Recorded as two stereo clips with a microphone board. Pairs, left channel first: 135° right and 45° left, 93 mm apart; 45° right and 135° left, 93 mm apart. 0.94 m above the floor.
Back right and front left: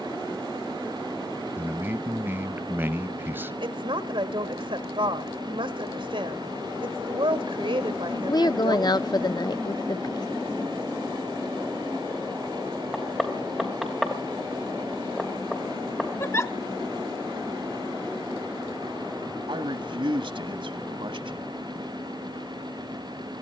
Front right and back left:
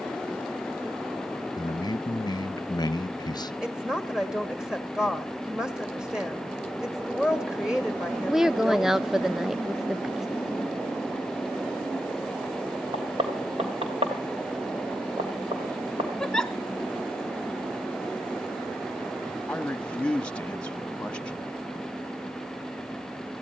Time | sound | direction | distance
1.6 | a man speaking | 20° right | 0.6 m
3.6 | a woman speaking | 55° left | 1.9 m
8.3 | a woman speaking | 140° right | 0.6 m
12.9 | knocking | 135° left | 3 m
16.2 | a giggle | 125° right | 0.6 m
19.5 | a man speaking | 30° left | 1.2 m